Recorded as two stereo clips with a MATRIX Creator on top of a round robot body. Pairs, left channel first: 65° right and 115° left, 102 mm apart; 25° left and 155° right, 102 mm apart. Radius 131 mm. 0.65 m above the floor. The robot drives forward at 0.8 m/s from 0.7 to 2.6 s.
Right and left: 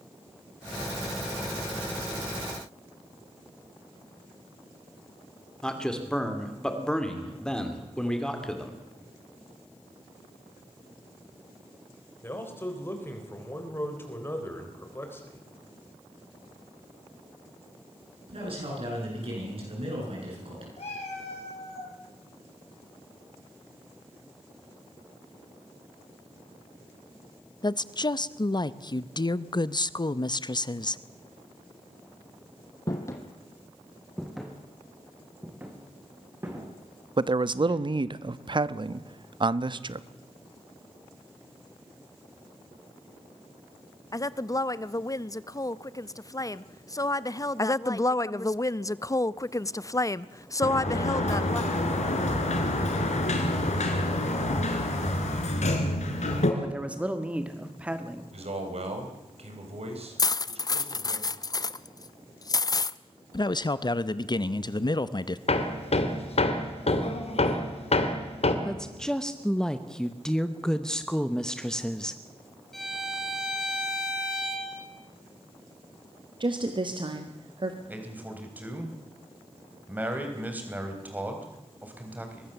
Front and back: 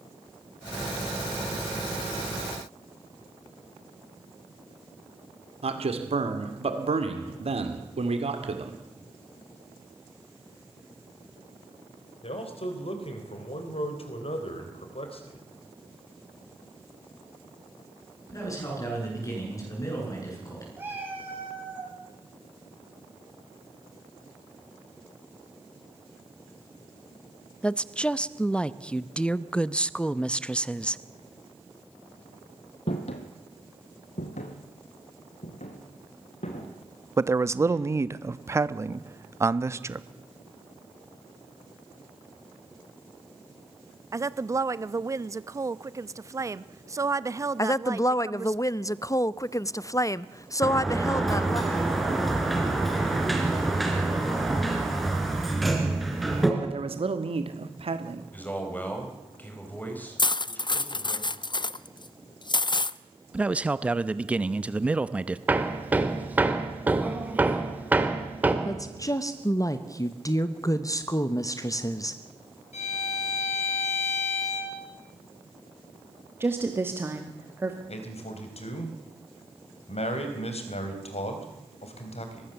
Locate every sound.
5.6 s a man speaking: 150° right, 2.5 m
12.2 s a man speaking: straight ahead, 4 m
18.3 s a man speaking: 80° left, 9.5 m
20.8 s a cat meowing: 85° right, 6.5 m
27.6 s a woman speaking: 55° right, 0.8 m
32.9 s footsteps: 10° right, 1.6 m; by 37.9 s 50° left, 5 m
37.2 s a man speaking: 145° left, 0.9 m
44.1 s a woman speaking: 110° right, 0.9 m
47.6 s a woman speaking: 20° right, 0.6 m
50.6 s a sliding door: 65° right, 3 m
56.6 s a man speaking: 170° right, 1.4 m
58.3 s a man speaking: 95° left, 4.5 m
60.2 s cutlery clinking: 15° right, 0.5 m
63.3 s a man speaking: 85° right, 0.8 m
65.5 s hammering: 85° right, 2.5 m
68.7 s a woman speaking: 10° left, 1.1 m
72.7 s a violin: 20° left, 5.5 m
76.4 s a woman speaking: 140° left, 1.7 m
77.9 s a man speaking: 40° left, 3.5 m